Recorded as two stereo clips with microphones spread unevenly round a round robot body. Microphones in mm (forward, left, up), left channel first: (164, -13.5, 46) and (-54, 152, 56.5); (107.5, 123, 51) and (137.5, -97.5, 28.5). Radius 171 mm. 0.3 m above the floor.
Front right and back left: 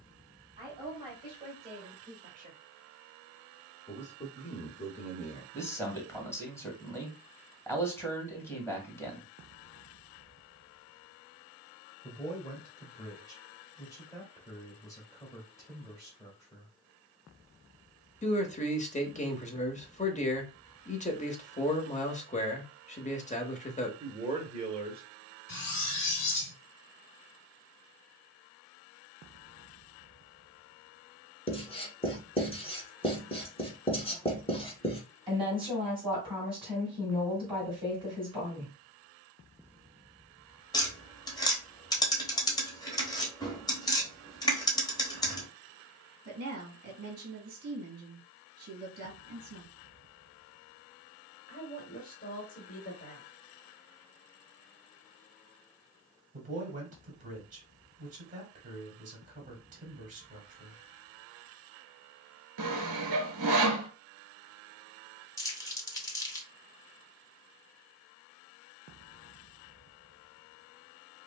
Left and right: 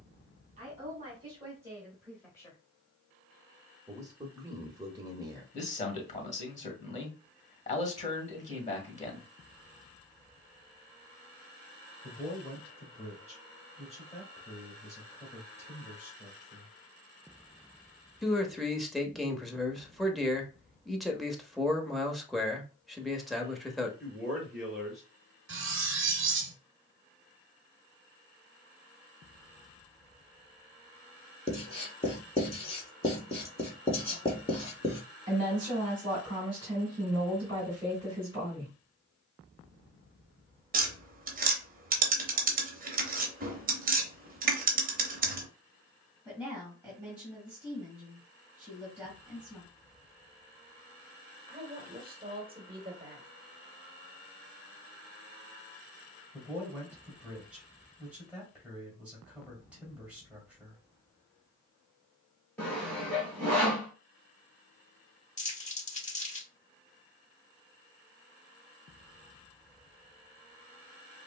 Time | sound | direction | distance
0.6 | a woman speaking | 140° right | 2.5 m
3.9 | a man speaking | 45° right | 1.1 m
5.5 | a man speaking | 40° left | 2 m
12.0 | a man speaking | 35° left | 1.6 m
18.2 | a man speaking | straight ahead | 1.0 m
24.0 | a man speaking | 165° right | 0.9 m
25.5 | cutlery clinking | 75° right | 1.1 m
31.5 | writing | 35° left | 1.7 m
35.3 | a woman speaking | 145° right | 2.5 m
40.7 | tapping | 105° right | 1.0 m
46.2 | a woman speaking | 165° right | 2.0 m
51.5 | a woman speaking | 50° right | 1.4 m
56.3 | a man speaking | 160° right | 1.8 m
62.6 | sawing | straight behind | 0.8 m
65.4 | crumpling | 40° left | 2.5 m